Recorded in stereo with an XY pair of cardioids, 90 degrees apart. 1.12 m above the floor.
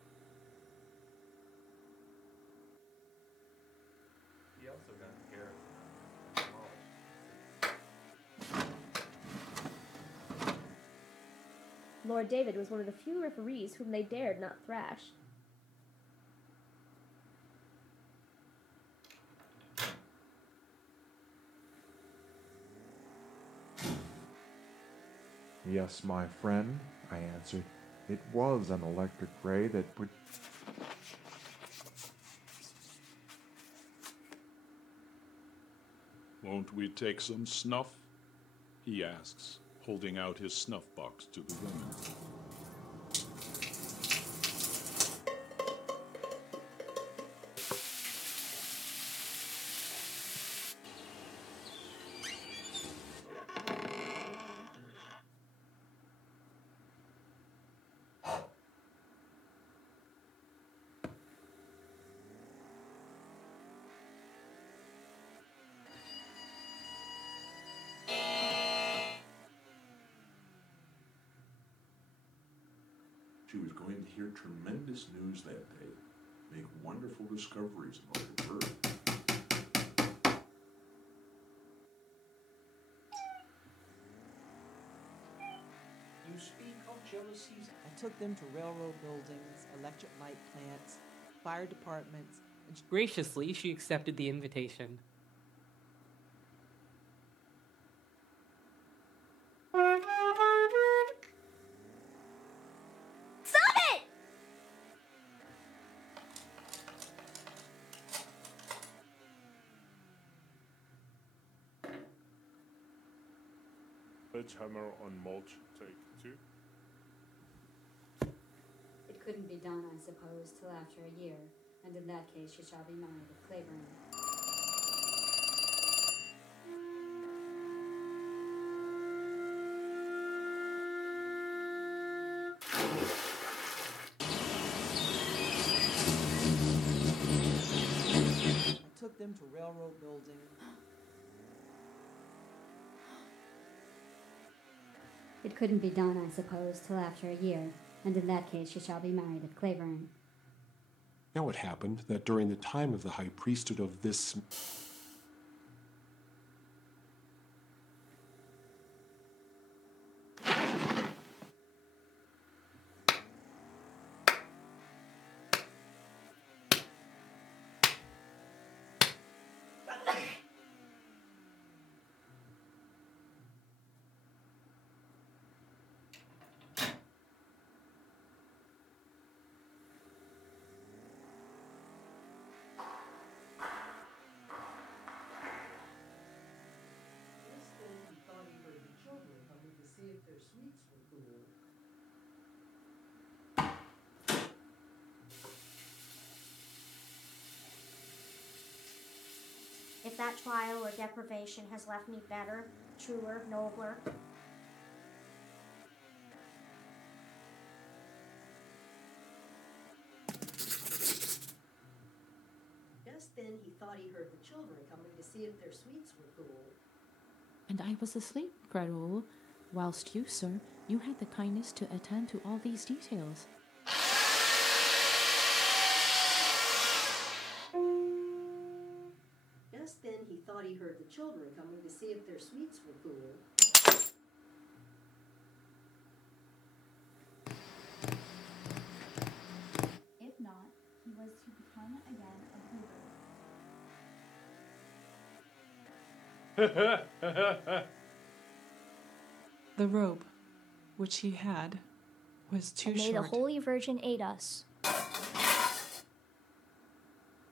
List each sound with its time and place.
4.6 s a man speaking: 5° right, 4 m
6.4 s a clap: 10° right, 6 m
8.4 s a drawer: 40° right, 0.8 m
12.0 s a woman speaking: 15° left, 0.7 m
19.0 s a microwave: 70° right, 2.5 m
23.8 s a camera shutter: 15° right, 5.5 m
25.6 s a man speaking: 50° right, 0.5 m
30.3 s a squeak: 50° left, 0.9 m
36.4 s a man speaking: 60° left, 0.6 m
41.5 s dripping: 25° right, 7 m
45.3 s dishes clattering: 10° right, 3 m
47.6 s frying: 10° left, 0.5 m
50.8 s a bird: 45° left, 1.9 m
52.2 s a squeak: straight ahead, 0.6 m
58.2 s breathing: 25° left, 2 m
61.0 s a thud: 5° left, 1.1 m
65.9 s a violin: 50° left, 1.5 m
68.1 s a buzzer: 15° left, 3.5 m
73.5 s a man speaking: 70° right, 2.5 m
78.1 s hammering: 5° right, 1.7 m
83.1 s a cat meowing: 55° right, 1.4 m
86.2 s a man speaking: 35° right, 6 m
87.8 s a woman speaking: 30° right, 0.7 m
92.9 s a man speaking: 60° right, 0.5 m
99.7 s a flute: 70° right, 0.5 m
101.2 s a finger snap: 65° right, 1.6 m
103.5 s a shout: 25° left, 0.5 m
106.2 s cutlery clinking: 65° right, 3 m
111.8 s a dropped coin: 40° right, 4 m
114.3 s hammering: 40° right, 0.6 m
119.1 s a woman speaking: 5° left, 4.5 m
124.1 s a phone ringing: 65° left, 0.6 m
126.6 s a flute: 10° right, 2 m
132.6 s a splash: 10° left, 1.5 m
134.2 s a bird: 55° left, 1.3 m
138.8 s a woman speaking: 15° right, 1.6 m
140.6 s a gasp: 15° right, 2 m
145.4 s a woman speaking: 70° right, 0.6 m
151.3 s a man speaking: straight ahead, 0.7 m
154.5 s frying: 10° right, 5 m
160.4 s a zipper: 10° right, 0.6 m
163.1 s a clap: 60° left, 0.7 m
169.9 s a sneeze: 40° right, 3 m
176.1 s a microwave: 25° right, 5 m
182.8 s footsteps: 25° right, 4.5 m
187.4 s a woman speaking: 60° right, 3.5 m
193.6 s a door slam: 35° left, 1.7 m
195.3 s frying: 5° left, 5 m
200.0 s a woman speaking: 5° left, 1.7 m
204.1 s a thud: 20° right, 7.5 m
210.3 s writing: 40° right, 0.7 m
213.1 s a woman speaking: 5° right, 6 m
217.7 s a woman speaking: 20° left, 0.6 m
223.9 s a drill: straight ahead, 2.5 m
227.7 s a piano: 35° right, 4 m
229.7 s a woman speaking: 45° right, 3.5 m
233.6 s breaking glass: 5° left, 0.6 m
237.5 s tapping: 65° left, 0.5 m
240.2 s a woman speaking: 40° right, 7.5 m
246.6 s laughter: 20° left, 0.8 m
249.8 s a woman speaking: 65° right, 0.6 m
252.8 s a woman speaking: 35° right, 0.5 m
254.8 s dishes clattering: 35° left, 0.5 m